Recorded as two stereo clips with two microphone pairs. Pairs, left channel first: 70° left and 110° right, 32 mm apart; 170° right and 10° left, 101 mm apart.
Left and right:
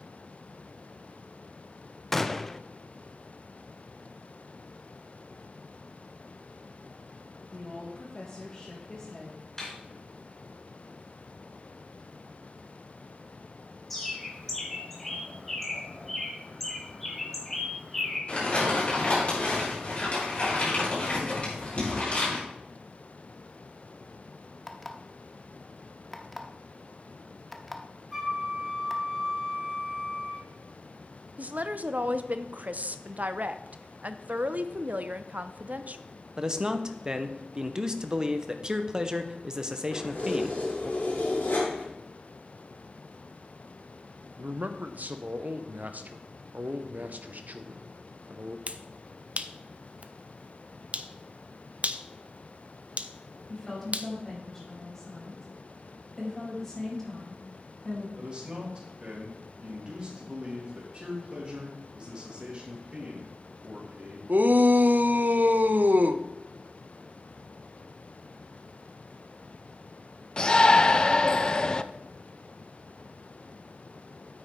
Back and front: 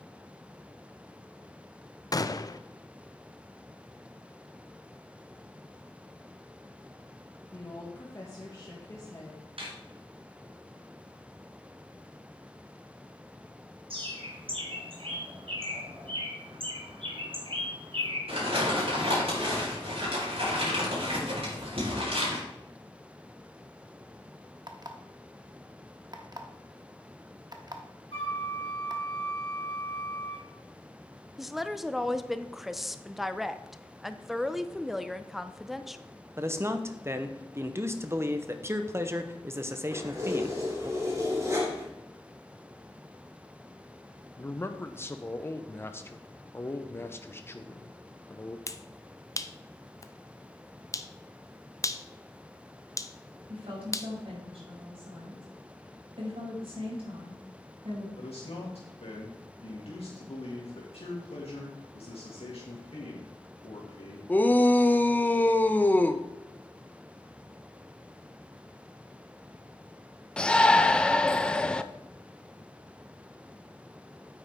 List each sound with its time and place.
2.1 s a gunshot: 145° left, 0.5 m
7.5 s a woman speaking: 130° left, 1.6 m
9.6 s a snare drum: straight ahead, 3 m
13.9 s a bird: 15° right, 2.5 m
18.3 s crumpling: 20° left, 5 m
24.7 s an alarm clock: 10° right, 0.9 m
28.1 s a flute: 170° left, 2.5 m
31.4 s a woman speaking: 80° right, 0.6 m
36.4 s a man speaking: 50° right, 0.8 m
39.9 s keys jangling: 70° left, 3 m
44.4 s a man speaking: 110° right, 0.7 m
48.7 s a finger snap: 125° right, 0.5 m
53.5 s a woman speaking: 5° right, 5 m
58.2 s a man speaking: 165° right, 2.5 m
64.3 s a shout: 100° right, 0.7 m
70.4 s a shout: 115° left, 0.6 m